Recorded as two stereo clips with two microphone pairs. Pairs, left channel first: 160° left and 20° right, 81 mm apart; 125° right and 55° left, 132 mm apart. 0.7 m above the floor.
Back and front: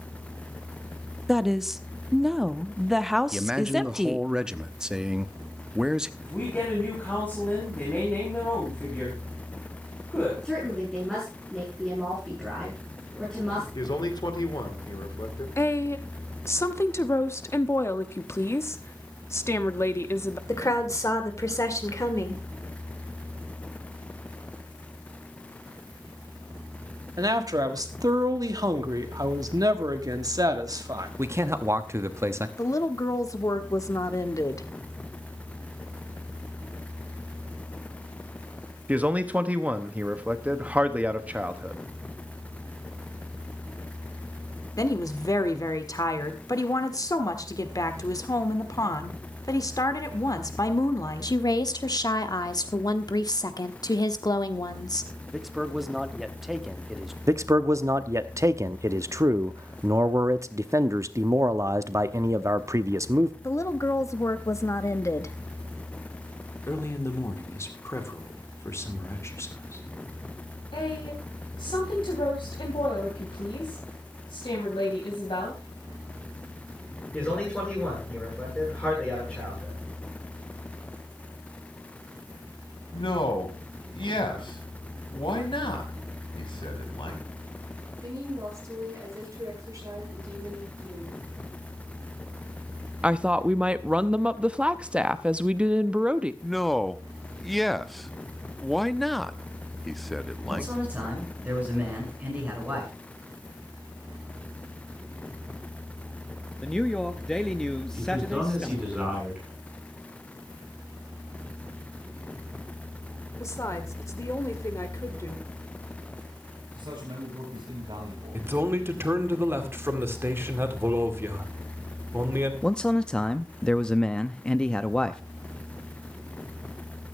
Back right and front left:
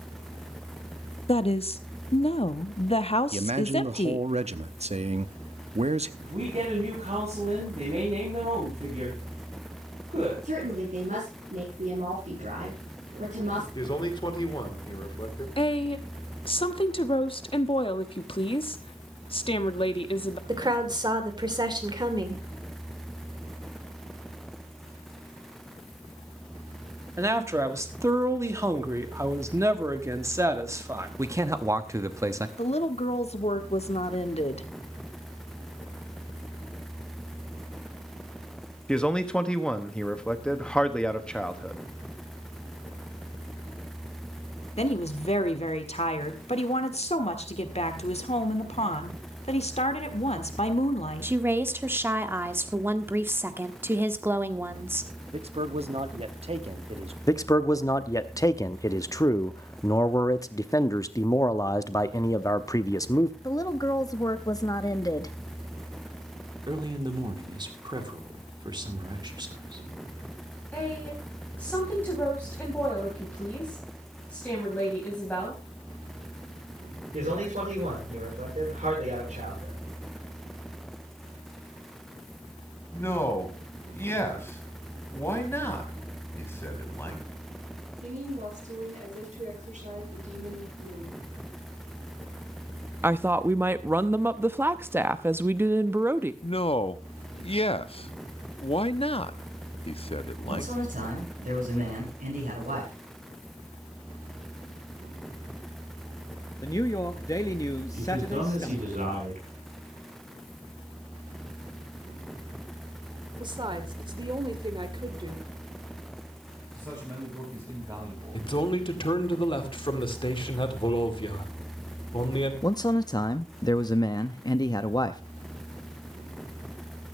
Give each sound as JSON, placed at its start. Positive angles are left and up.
{"t": 1.3, "sound": "a woman speaking", "azimuth_deg": -110, "distance_m": 0.7}
{"t": 3.3, "sound": "a man speaking", "azimuth_deg": 60, "distance_m": 0.8}
{"t": 6.2, "sound": "a woman speaking", "azimuth_deg": 85, "distance_m": 5.0}
{"t": 10.4, "sound": "a woman speaking", "azimuth_deg": 70, "distance_m": 7.0}
{"t": 13.8, "sound": "a man speaking", "azimuth_deg": -175, "distance_m": 2.5}
{"t": 15.6, "sound": "a woman speaking", "azimuth_deg": -155, "distance_m": 1.2}
{"t": 20.5, "sound": "a woman speaking", "azimuth_deg": 110, "distance_m": 2.5}
{"t": 27.2, "sound": "a man speaking", "azimuth_deg": -5, "distance_m": 1.6}
{"t": 31.2, "sound": "a man speaking", "azimuth_deg": 5, "distance_m": 1.0}
{"t": 32.6, "sound": "a woman speaking", "azimuth_deg": -160, "distance_m": 1.2}
{"t": 38.9, "sound": "a man speaking", "azimuth_deg": -55, "distance_m": 1.2}
{"t": 44.8, "sound": "a woman speaking", "azimuth_deg": -160, "distance_m": 1.5}
{"t": 51.2, "sound": "a woman speaking", "azimuth_deg": 125, "distance_m": 1.3}
{"t": 55.3, "sound": "a man speaking", "azimuth_deg": 65, "distance_m": 1.3}
{"t": 57.3, "sound": "a man speaking", "azimuth_deg": -65, "distance_m": 0.8}
{"t": 63.4, "sound": "a woman speaking", "azimuth_deg": -175, "distance_m": 0.8}
{"t": 66.7, "sound": "a man speaking", "azimuth_deg": 105, "distance_m": 2.5}
{"t": 70.7, "sound": "a woman speaking", "azimuth_deg": 155, "distance_m": 3.5}
{"t": 77.1, "sound": "a man speaking", "azimuth_deg": 80, "distance_m": 9.0}
{"t": 82.9, "sound": "a man speaking", "azimuth_deg": 165, "distance_m": 4.0}
{"t": 88.0, "sound": "a woman speaking", "azimuth_deg": 30, "distance_m": 9.0}
{"t": 93.0, "sound": "a woman speaking", "azimuth_deg": 25, "distance_m": 0.6}
{"t": 96.4, "sound": "a man speaking", "azimuth_deg": -115, "distance_m": 0.7}
{"t": 100.5, "sound": "a man speaking", "azimuth_deg": 50, "distance_m": 10.0}
{"t": 106.6, "sound": "a man speaking", "azimuth_deg": -130, "distance_m": 0.8}
{"t": 107.9, "sound": "a man speaking", "azimuth_deg": 55, "distance_m": 8.0}
{"t": 113.4, "sound": "a woman speaking", "azimuth_deg": 105, "distance_m": 2.0}
{"t": 116.8, "sound": "a man speaking", "azimuth_deg": -5, "distance_m": 4.0}
{"t": 118.3, "sound": "a man speaking", "azimuth_deg": -80, "distance_m": 2.0}
{"t": 122.6, "sound": "a man speaking", "azimuth_deg": -135, "distance_m": 0.5}